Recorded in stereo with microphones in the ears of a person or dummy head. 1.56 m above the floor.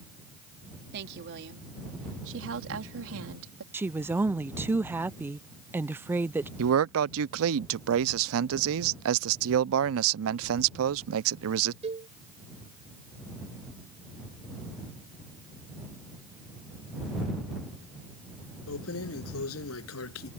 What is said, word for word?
Thank you, William. She held out her hand. She was only too happy and afraid that he worked out Euclid to brace his fantasies, as the steel bar in a cement fence post makes it irresistible. Opening and closing my car key.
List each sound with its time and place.
0.9 s a woman speaking: 60° right (ahead or behind); by 3.6 s 90° right
3.7 s a woman speaking: 10° right (ahead or behind)
6.6 s a man speaking: 80° right
11.8 s a cowbell: 35° right (ahead or behind)
18.7 s keys jangling: 85° left